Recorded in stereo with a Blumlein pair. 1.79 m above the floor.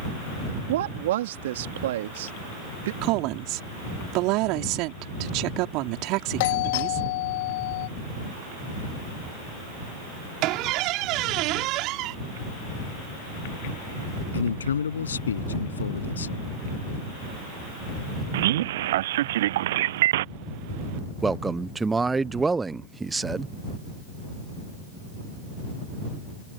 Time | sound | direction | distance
0.7 | a woman speaking | 55° right | ?
3.0 | a woman speaking | 40° right | ?
6.4 | a doorbell | 50° left | ?
10.4 | a squeak | 40° right | ?
14.3 | a man speaking | 70° left | ?
18.3 | a man speaking | 55° right | ?
21.2 | a man speaking | 10° right | ?